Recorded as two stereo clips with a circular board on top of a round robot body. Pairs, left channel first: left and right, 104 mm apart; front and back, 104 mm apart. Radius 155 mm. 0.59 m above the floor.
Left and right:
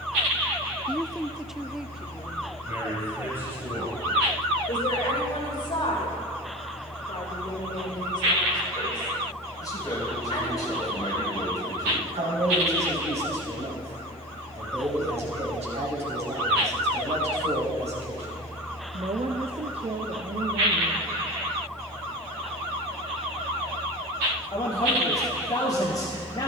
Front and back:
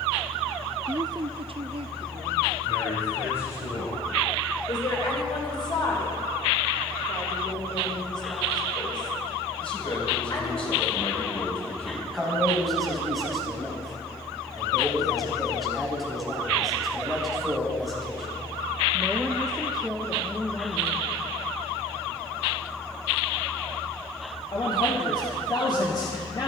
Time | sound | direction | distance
0.9 | a woman speaking | 165° left | 0.6 m
2.6 | a man speaking | 20° right | 5.5 m
4.7 | a woman speaking | 45° left | 3 m
9.6 | a man speaking | 35° left | 4 m
12.1 | a man speaking | 90° right | 4.5 m
18.9 | a woman speaking | 95° right | 1.1 m
24.5 | a man speaking | 40° left | 2 m